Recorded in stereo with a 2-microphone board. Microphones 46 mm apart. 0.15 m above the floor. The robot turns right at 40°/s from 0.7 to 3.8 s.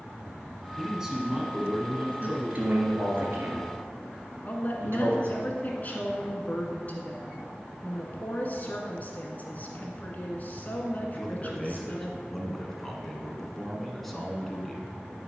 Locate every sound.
0.8 s a man speaking: 175° right, 1.7 m; by 2.8 s 95° right, 1.7 m
2.2 s a man speaking: 25° right (ahead or behind), 2.5 m; by 5.3 s 60° right (ahead or behind), 2.5 m
4.5 s a woman speaking: 40° left (ahead or behind), 1.6 m
11.1 s a man speaking: 5° left (ahead or behind), 1.2 m